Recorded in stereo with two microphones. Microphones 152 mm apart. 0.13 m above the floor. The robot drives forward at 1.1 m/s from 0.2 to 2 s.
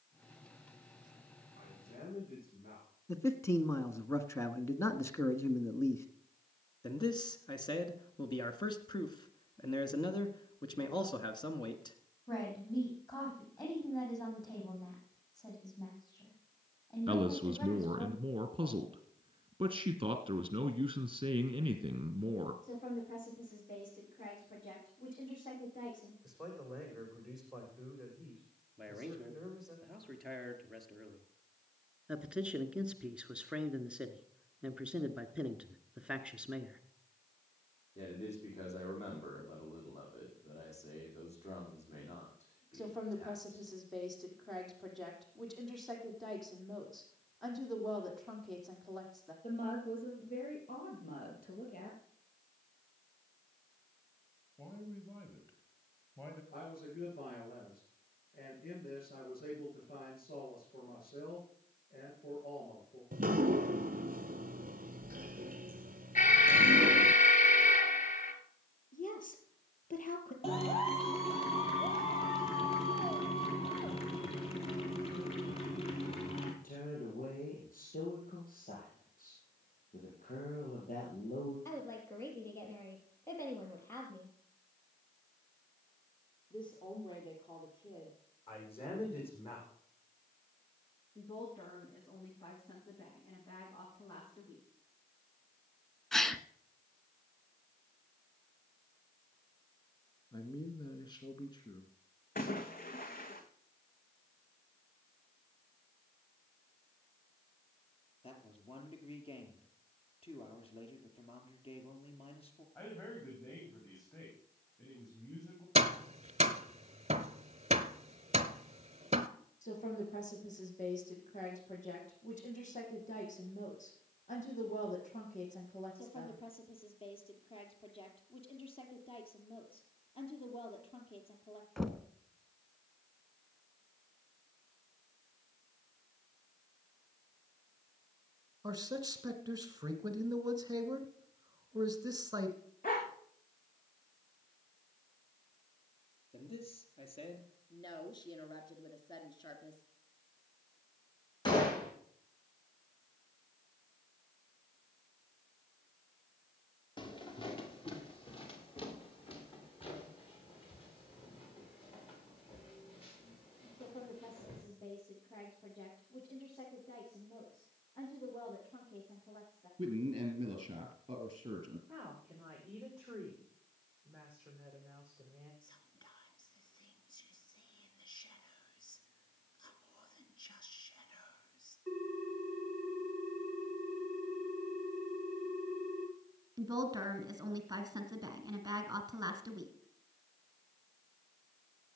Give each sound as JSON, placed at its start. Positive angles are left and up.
{"t": 1.6, "sound": "a man speaking", "side_deg": 70, "distance_m": 8.5}
{"t": 3.1, "sound": "a man speaking", "side_deg": 20, "distance_m": 1.1}
{"t": 6.8, "sound": "a man speaking", "side_deg": 30, "distance_m": 1.4}
{"t": 12.3, "sound": "a woman speaking", "side_deg": 25, "distance_m": 7.0}
{"t": 17.1, "sound": "a man speaking", "side_deg": -35, "distance_m": 1.3}
{"t": 22.6, "sound": "a woman speaking", "side_deg": 60, "distance_m": 10.0}
{"t": 26.2, "sound": "a man speaking", "side_deg": 0, "distance_m": 6.5}
{"t": 28.8, "sound": "a man speaking", "side_deg": 0, "distance_m": 2.5}
{"t": 32.1, "sound": "a man speaking", "side_deg": -5, "distance_m": 1.4}
{"t": 38.0, "sound": "a man speaking", "side_deg": 45, "distance_m": 6.5}
{"t": 42.7, "sound": "a woman speaking", "side_deg": 0, "distance_m": 4.5}
{"t": 49.4, "sound": "a woman speaking", "side_deg": 65, "distance_m": 4.0}
{"t": 54.6, "sound": "a man speaking", "side_deg": 15, "distance_m": 3.0}
{"t": 56.5, "sound": "a man speaking", "side_deg": 80, "distance_m": 7.0}
{"t": 63.1, "sound": "dripping", "side_deg": -70, "distance_m": 0.7}
{"t": 66.2, "sound": "an alarm", "side_deg": 60, "distance_m": 1.7}
{"t": 68.9, "sound": "a woman speaking", "side_deg": 65, "distance_m": 3.0}
{"t": 70.4, "sound": "a clap", "side_deg": 40, "distance_m": 3.0}
{"t": 76.6, "sound": "a woman speaking", "side_deg": 70, "distance_m": 3.5}
{"t": 81.7, "sound": "a woman speaking", "side_deg": 15, "distance_m": 4.5}
{"t": 86.5, "sound": "a woman speaking", "side_deg": 30, "distance_m": 2.5}
{"t": 88.5, "sound": "a man speaking", "side_deg": 40, "distance_m": 8.0}
{"t": 91.2, "sound": "a woman speaking", "side_deg": 25, "distance_m": 7.5}
{"t": 96.1, "sound": "a gasp", "side_deg": 5, "distance_m": 0.6}
{"t": 100.3, "sound": "a man speaking", "side_deg": 30, "distance_m": 1.2}
{"t": 102.3, "sound": "a splash", "side_deg": 70, "distance_m": 2.0}
{"t": 108.2, "sound": "a man speaking", "side_deg": 40, "distance_m": 3.0}
{"t": 112.8, "sound": "a man speaking", "side_deg": 25, "distance_m": 5.5}
{"t": 115.8, "sound": "tapping", "side_deg": -45, "distance_m": 0.7}
{"t": 119.6, "sound": "a woman speaking", "side_deg": 55, "distance_m": 5.0}
{"t": 126.0, "sound": "a woman speaking", "side_deg": 40, "distance_m": 3.0}
{"t": 131.8, "sound": "knocking", "side_deg": 0, "distance_m": 0.7}
{"t": 138.6, "sound": "a man speaking", "side_deg": -25, "distance_m": 1.3}
{"t": 142.8, "sound": "a dog barking", "side_deg": 65, "distance_m": 3.5}
{"t": 146.3, "sound": "a man speaking", "side_deg": 40, "distance_m": 2.5}
{"t": 147.7, "sound": "a woman speaking", "side_deg": 30, "distance_m": 1.7}
{"t": 151.4, "sound": "a gunshot", "side_deg": 30, "distance_m": 3.5}
{"t": 157.0, "sound": "footsteps", "side_deg": 30, "distance_m": 2.0}
{"t": 163.8, "sound": "a woman speaking", "side_deg": 30, "distance_m": 7.5}
{"t": 169.8, "sound": "a man speaking", "side_deg": -30, "distance_m": 2.0}
{"t": 171.9, "sound": "a woman speaking", "side_deg": -10, "distance_m": 5.0}
{"t": 175.6, "sound": "whispering", "side_deg": 30, "distance_m": 1.5}
{"t": 181.9, "sound": "a ringtone", "side_deg": 10, "distance_m": 7.0}
{"t": 186.6, "sound": "a woman speaking", "side_deg": -25, "distance_m": 1.7}